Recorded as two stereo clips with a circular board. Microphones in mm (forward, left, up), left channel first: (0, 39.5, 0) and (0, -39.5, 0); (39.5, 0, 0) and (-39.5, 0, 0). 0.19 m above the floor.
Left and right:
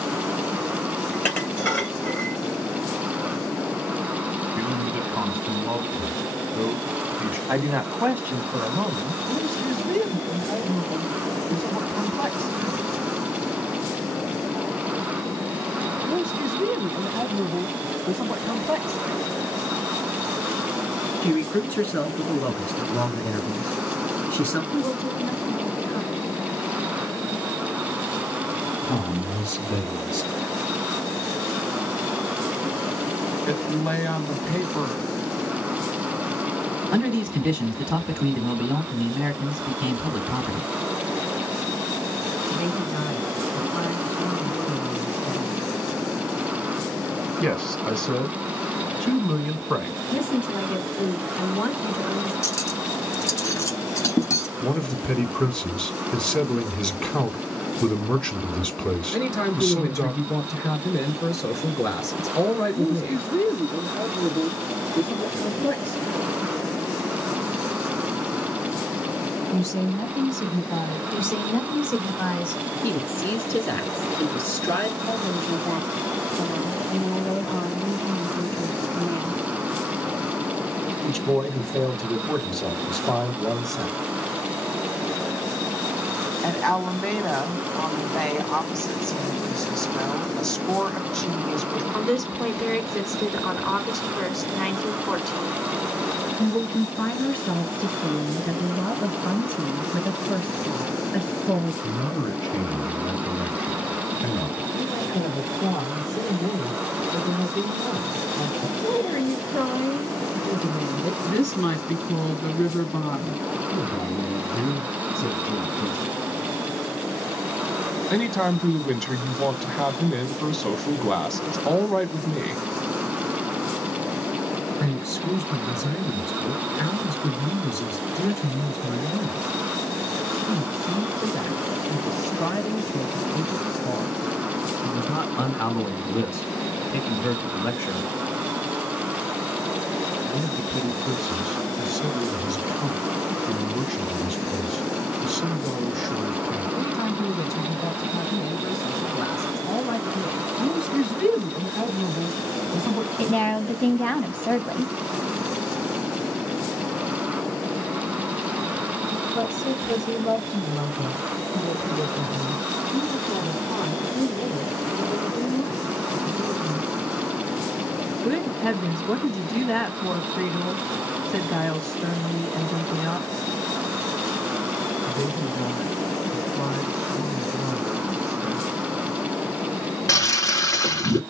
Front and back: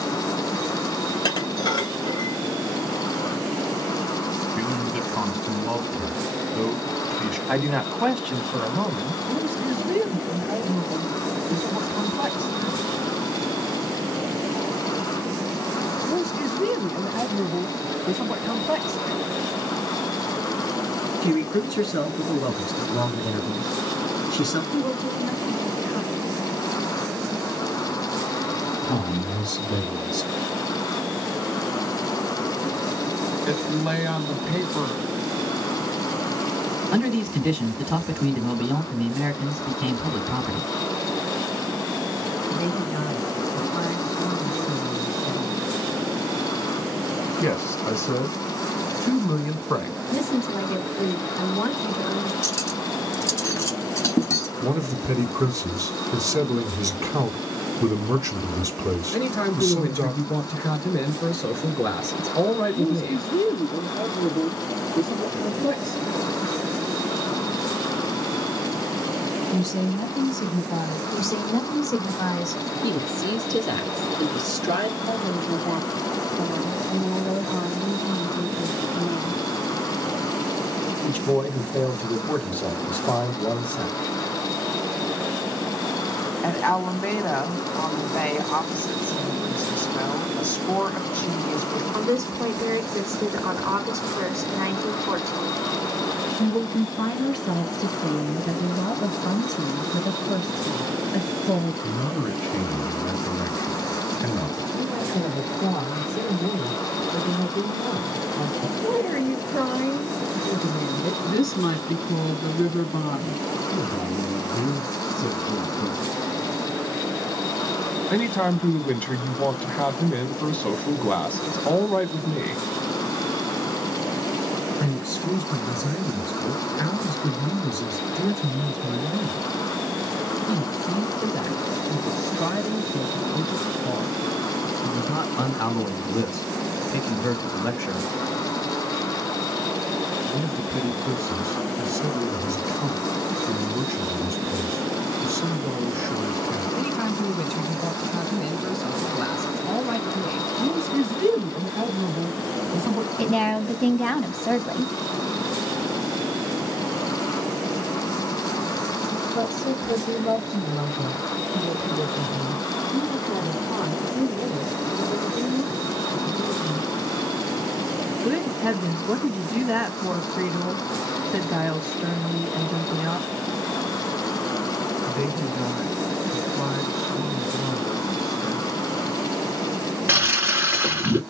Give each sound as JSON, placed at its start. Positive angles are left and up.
{"t": 1.1, "sound": "dishes clattering", "azimuth_deg": 25, "distance_m": 1.9}
{"t": 4.6, "sound": "a man speaking", "azimuth_deg": -100, "distance_m": 1.3}
{"t": 7.5, "sound": "a man speaking", "azimuth_deg": -115, "distance_m": 1.0}
{"t": 9.3, "sound": "a man speaking", "azimuth_deg": 150, "distance_m": 1.8}
{"t": 16.0, "sound": "a man speaking", "azimuth_deg": -90, "distance_m": 1.0}
{"t": 21.2, "sound": "a man speaking", "azimuth_deg": 30, "distance_m": 3.0}
{"t": 24.7, "sound": "a woman speaking", "azimuth_deg": 50, "distance_m": 3.0}
{"t": 28.8, "sound": "a man speaking", "azimuth_deg": 35, "distance_m": 4.0}
{"t": 33.5, "sound": "a woman speaking", "azimuth_deg": 115, "distance_m": 1.0}
{"t": 36.9, "sound": "a man speaking", "azimuth_deg": -140, "distance_m": 1.6}
{"t": 42.5, "sound": "a woman speaking", "azimuth_deg": 30, "distance_m": 2.5}
{"t": 47.4, "sound": "a man speaking", "azimuth_deg": 15, "distance_m": 1.6}
{"t": 50.1, "sound": "a woman speaking", "azimuth_deg": 40, "distance_m": 2.0}
{"t": 52.4, "sound": "cutlery clinking", "azimuth_deg": 45, "distance_m": 1.2}
{"t": 54.6, "sound": "a man speaking", "azimuth_deg": 165, "distance_m": 1.4}
{"t": 59.1, "sound": "a man speaking", "azimuth_deg": 50, "distance_m": 3.0}
{"t": 62.7, "sound": "a man speaking", "azimuth_deg": 35, "distance_m": 4.5}
{"t": 69.5, "sound": "a woman speaking", "azimuth_deg": 35, "distance_m": 4.0}
{"t": 71.1, "sound": "a woman speaking", "azimuth_deg": 35, "distance_m": 1.9}
{"t": 72.8, "sound": "a woman speaking", "azimuth_deg": 35, "distance_m": 4.5}
{"t": 75.0, "sound": "a woman speaking", "azimuth_deg": 45, "distance_m": 4.5}
{"t": 81.0, "sound": "a man speaking", "azimuth_deg": 20, "distance_m": 1.3}
{"t": 86.4, "sound": "a woman speaking", "azimuth_deg": 25, "distance_m": 1.4}
{"t": 91.9, "sound": "a woman speaking", "azimuth_deg": 175, "distance_m": 1.5}
{"t": 96.4, "sound": "a woman speaking", "azimuth_deg": 25, "distance_m": 3.0}
{"t": 101.8, "sound": "a man speaking", "azimuth_deg": 55, "distance_m": 2.0}
{"t": 104.7, "sound": "a woman speaking", "azimuth_deg": 50, "distance_m": 3.5}
{"t": 108.8, "sound": "a woman speaking", "azimuth_deg": 55, "distance_m": 3.0}
{"t": 111.3, "sound": "a woman speaking", "azimuth_deg": 30, "distance_m": 3.0}
{"t": 113.7, "sound": "a man speaking", "azimuth_deg": 35, "distance_m": 3.5}
{"t": 118.1, "sound": "a man speaking", "azimuth_deg": 20, "distance_m": 1.0}
{"t": 124.8, "sound": "a man speaking", "azimuth_deg": 45, "distance_m": 2.5}
{"t": 130.5, "sound": "a woman speaking", "azimuth_deg": 45, "distance_m": 4.0}
{"t": 134.8, "sound": "a man speaking", "azimuth_deg": 40, "distance_m": 1.9}
{"t": 140.3, "sound": "a man speaking", "azimuth_deg": -175, "distance_m": 1.4}
{"t": 146.8, "sound": "a man speaking", "azimuth_deg": 85, "distance_m": 1.9}
{"t": 150.6, "sound": "a man speaking", "azimuth_deg": -165, "distance_m": 1.5}
{"t": 153.2, "sound": "a woman speaking", "azimuth_deg": 60, "distance_m": 1.1}
{"t": 159.3, "sound": "a woman speaking", "azimuth_deg": 35, "distance_m": 4.5}
{"t": 162.9, "sound": "a woman speaking", "azimuth_deg": 50, "distance_m": 3.5}
{"t": 168.2, "sound": "a woman speaking", "azimuth_deg": 150, "distance_m": 1.0}
{"t": 175.1, "sound": "a woman speaking", "azimuth_deg": 90, "distance_m": 1.6}
{"t": 180.1, "sound": "a toilet flushing", "azimuth_deg": 125, "distance_m": 1.0}